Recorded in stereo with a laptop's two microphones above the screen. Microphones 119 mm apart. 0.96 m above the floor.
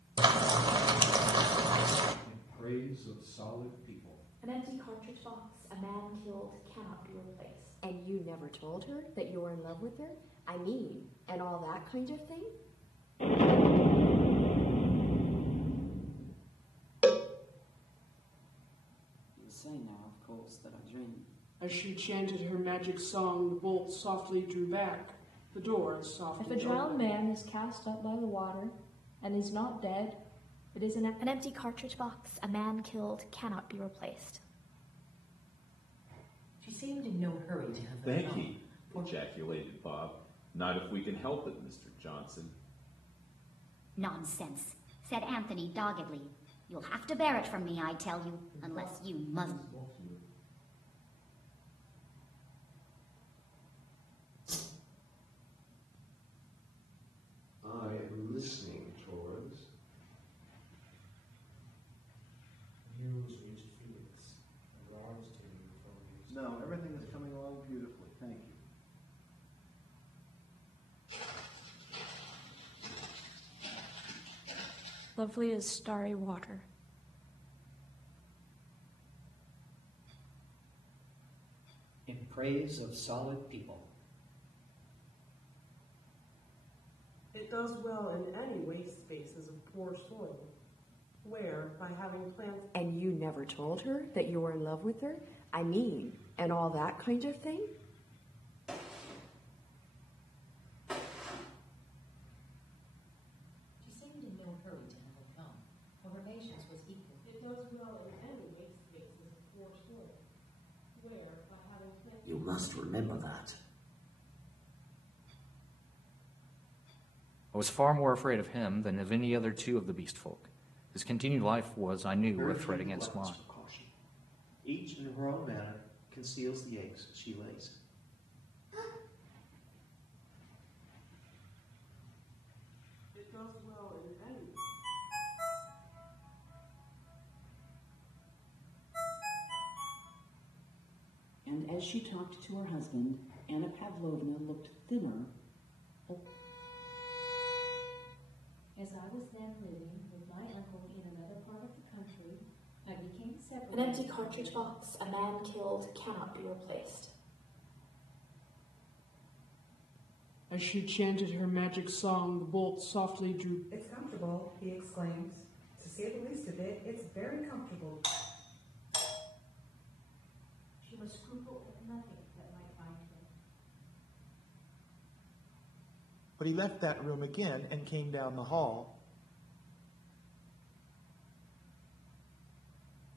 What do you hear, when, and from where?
0.2 s frying: 45° right (ahead or behind), 1.1 m
2.2 s a man speaking: 40° left (ahead or behind), 5.5 m
4.4 s a woman speaking: 20° right (ahead or behind), 3 m
7.8 s a woman speaking: 35° left (ahead or behind), 1.1 m
13.2 s an explosion: 75° left (ahead or behind), 1.1 m
17.0 s a cowbell: 10° right (ahead or behind), 0.8 m
19.4 s a man speaking: 55° left (ahead or behind), 1.7 m
21.6 s a woman speaking: 50° right (ahead or behind), 1.7 m
26.4 s a woman speaking: 45° left (ahead or behind), 1.0 m
31.2 s a woman speaking: 10° right (ahead or behind), 0.6 m
36.6 s a woman speaking: 15° right (ahead or behind), 4.5 m
38.0 s a man speaking: 25° left (ahead or behind), 0.9 m
44.0 s a woman speaking: 5° left (ahead or behind), 1.4 m
48.5 s a man speaking: 50° left (ahead or behind), 3.5 m
54.5 s a whoosh: 5° right (ahead or behind), 3 m
57.6 s a man speaking: 75° right (ahead or behind), 9 m
62.8 s a man speaking: 85° right, 8 m
66.3 s a man speaking: 25° left (ahead or behind), 1.5 m
71.1 s footsteps: 50° left (ahead or behind), 9 m; by 75.1 s 70° left (ahead or behind), 9 m
75.2 s a woman speaking: 5° left (ahead or behind), 0.5 m
82.1 s a man speaking: 70° right (ahead or behind), 2.5 m
87.3 s a woman speaking: 25° left (ahead or behind), 4.5 m
92.7 s a woman speaking: 20° left (ahead or behind), 1.0 m
98.7 s a gunshot: 5° right (ahead or behind), 2 m
103.8 s a woman speaking: 50° left (ahead or behind), 5 m
107.2 s a woman speaking: 70° left (ahead or behind), 7 m
112.2 s a man speaking: 30° right (ahead or behind), 2.5 m
117.5 s a man speaking: 5° right (ahead or behind), 0.6 m
122.4 s a man speaking: 50° left (ahead or behind), 2.0 m
128.7 s a gasp: 60° right (ahead or behind), 2.5 m
133.1 s a woman speaking: 25° left (ahead or behind), 7.5 m
134.6 s a ringtone: centre (ahead or behind), 2.5 m
141.5 s a woman speaking: 70° left (ahead or behind), 1.5 m
146.3 s a violin: 30° left (ahead or behind), 0.6 m
148.8 s a woman speaking: 55° left (ahead or behind), 9 m
153.7 s a woman speaking: 45° right (ahead or behind), 3 m
160.5 s a woman speaking: 50° left (ahead or behind), 1.0 m
163.7 s a woman speaking: 20° left (ahead or behind), 4 m
168.0 s a doorbell: 50° left (ahead or behind), 2.5 m
170.8 s a woman speaking: 15° left (ahead or behind), 7.5 m
176.4 s a man speaking: 35° left (ahead or behind), 0.6 m